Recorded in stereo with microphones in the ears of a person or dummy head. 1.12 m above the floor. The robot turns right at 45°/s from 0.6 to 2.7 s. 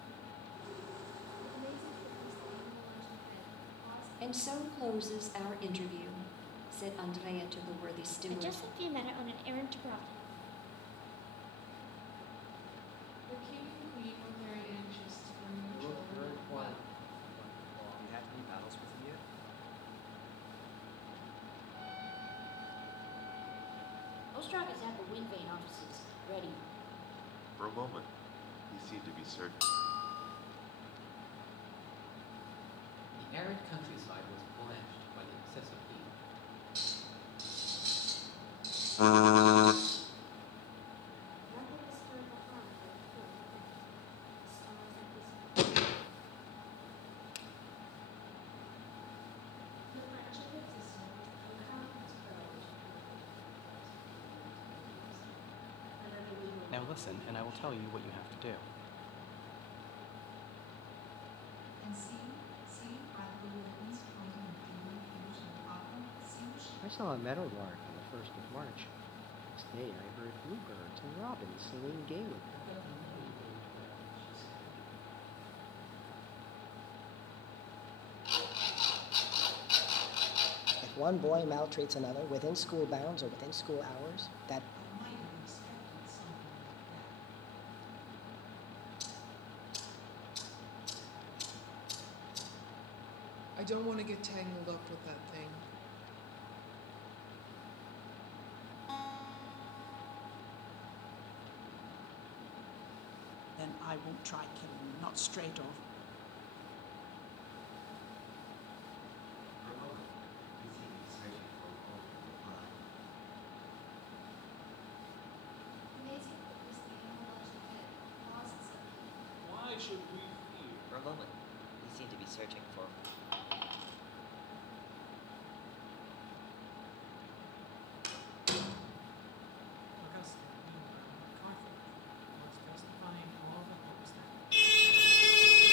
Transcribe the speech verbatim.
And so closes our interview, said Andrea to the worthy steward. I just left you a matter on an errand abroad. The king and queen were very anxious to bring their children. You look very quiet. Have you had any battles with him yet? Ostraka's had the wind vane offices ready. For a moment, he seemed to be certain. The arid countryside was blanched by the excessive heat. Now listen, and I will tell you what you have to do. And see, see, by the ribbons pointing the finger to the papa, see what she... I saw a meadowlark on the first of March. Next day I heard bluebirds and robins singing gaily. If one boy maltreats another within school bounds or within school hours, that... I don't want to get tangled up with that thing. Then I won't try killing you, not straight off. For a moment, you think he's searching for a hole in the pie. Amazing that this the animal head causes of heat. Why should we fear? For a moment, he seemed to be searching for...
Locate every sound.
1.4 s a woman speaking: 135° right, 1.0 m; by 4.1 s 80° right, 1.0 m
4.2 s a woman speaking: 10° right (ahead or behind), 2.5 m
8.3 s a woman speaking: 40° right (ahead or behind), 1.3 m
13.3 s a woman speaking: centre (ahead or behind), 5.5 m
15.7 s a man speaking: 30° left (ahead or behind), 1.4 m
18.0 s a man speaking: 55° left (ahead or behind), 1.3 m
21.7 s a trumpet: 25° right (ahead or behind), 2 m
24.3 s a man speaking: 30° left (ahead or behind), 2 m
27.6 s a man speaking: 5° left (ahead or behind), 1.4 m
29.6 s a bell: 40° left (ahead or behind), 1.2 m
33.2 s a man speaking: 15° left (ahead or behind), 2.5 m
36.8 s a clink: 55° right (ahead or behind), 5 m
39.0 s typing on a keyboard: 60° left (ahead or behind), 0.7 m
41.5 s a woman speaking: 20° right (ahead or behind), 3 m
45.6 s a whoosh: 40° left (ahead or behind), 0.6 m
47.4 s a finger snap: 85° left, 1.4 m
49.9 s a woman speaking: 40° right (ahead or behind), 9 m
51.4 s a woman speaking: 60° right (ahead or behind), 8 m
56.7 s a man speaking: 35° left (ahead or behind), 0.6 m
61.8 s a woman speaking: 75° right (ahead or behind), 9 m
66.8 s a man speaking: 5° right (ahead or behind), 0.6 m
72.5 s a man speaking: 45° right (ahead or behind), 5.5 m
78.2 s an alarm clock: 30° left (ahead or behind), 4.5 m
80.8 s a man speaking: 20° left (ahead or behind), 0.9 m
84.7 s a woman speaking: 45° right (ahead or behind), 9 m
89.0 s ticking: centre (ahead or behind), 5.5 m
93.6 s a woman speaking: 55° right (ahead or behind), 1.4 m
98.9 s a guitar: centre (ahead or behind), 1.7 m
103.6 s a woman speaking: 80° left, 1.2 m
109.6 s a man speaking: 90° right, 8 m
115.8 s a woman speaking: 50° right (ahead or behind), 8 m
119.4 s a man speaking: 35° right (ahead or behind), 3 m
120.9 s a man speaking: 35° left (ahead or behind), 1.3 m
123.0 s a dropped coin: 15° right (ahead or behind), 1.0 m
128.0 s a door slam: 60° right (ahead or behind), 2.5 m
130.0 s a man speaking: 60° right (ahead or behind), 1.3 m
134.5 s a car horn: 25° left (ahead or behind), 7 m